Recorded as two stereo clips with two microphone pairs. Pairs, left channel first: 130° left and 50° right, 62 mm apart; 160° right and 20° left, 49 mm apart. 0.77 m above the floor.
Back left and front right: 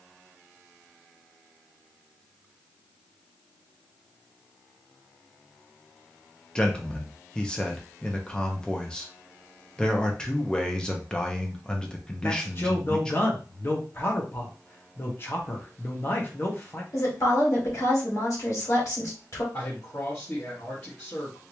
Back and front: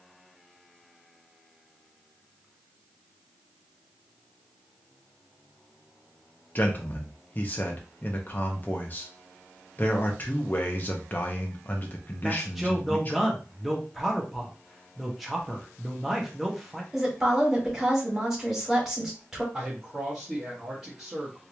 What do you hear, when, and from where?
6.5 s a man speaking: 170° right, 0.8 m
12.2 s a man speaking: 110° left, 1.1 m
16.9 s a woman speaking: 105° left, 2.0 m
19.5 s a man speaking: 100° left, 1.4 m